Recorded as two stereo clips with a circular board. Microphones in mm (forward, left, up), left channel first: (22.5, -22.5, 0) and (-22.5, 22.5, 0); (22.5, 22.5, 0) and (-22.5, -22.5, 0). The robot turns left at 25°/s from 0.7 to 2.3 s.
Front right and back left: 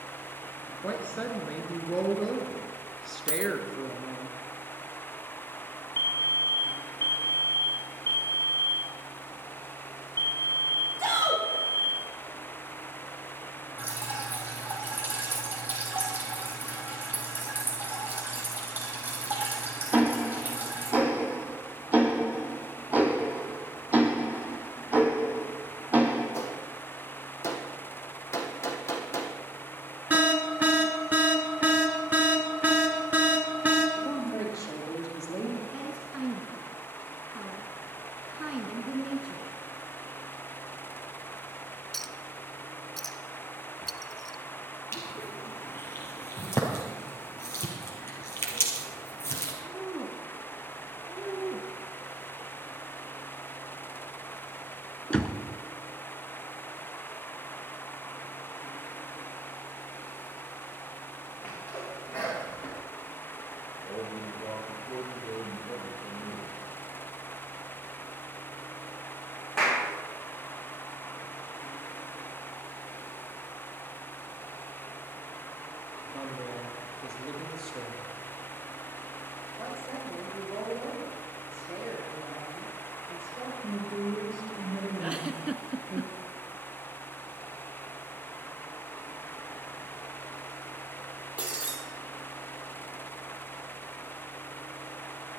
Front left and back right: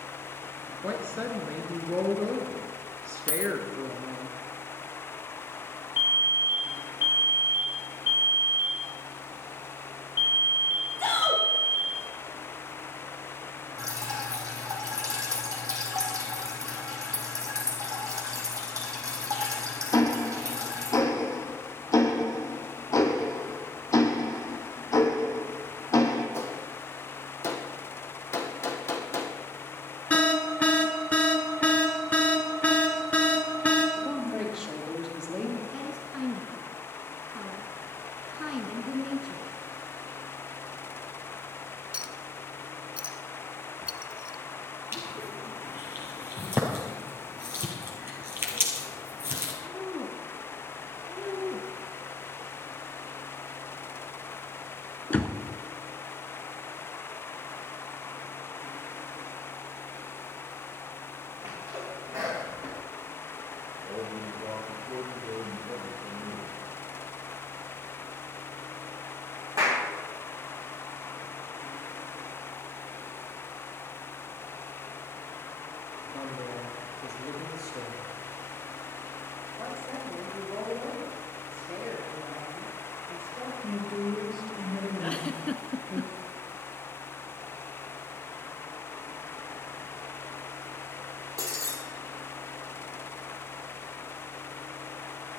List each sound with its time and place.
0.8 s a woman speaking: 90° right, 1.7 m; by 4.3 s 125° right, 1.7 m
3.3 s a dropped coin: 75° left, 0.6 m
6.0 s a fire alarm: 90° right, 5.5 m
11.0 s a shout: 105° left, 5 m
13.8 s dripping: 170° right, 3 m
19.9 s ticking: 75° left, 1.9 m
26.3 s a gunshot: straight ahead, 2 m
30.1 s an alarm: 95° left, 2.0 m
34.0 s a woman speaking: 60° right, 3.5 m
35.7 s a woman speaking: 165° left, 1.2 m
41.9 s a clink: 115° right, 0.6 m
44.9 s crushing: 90° right, 3 m
49.6 s a woman speaking: 135° left, 1.7 m
55.1 s a door slam: 10° left, 1.1 m
61.4 s a sneeze: 110° right, 8 m
63.8 s a man speaking: 115° right, 8.5 m
69.6 s a clap: 125° right, 8 m
76.0 s a man speaking: 35° left, 3.5 m
79.6 s a woman speaking: straight behind, 4.5 m
83.6 s a woman speaking: 125° left, 3 m
85.0 s a giggle: 85° left, 0.7 m
91.4 s breaking glass: 160° right, 2.5 m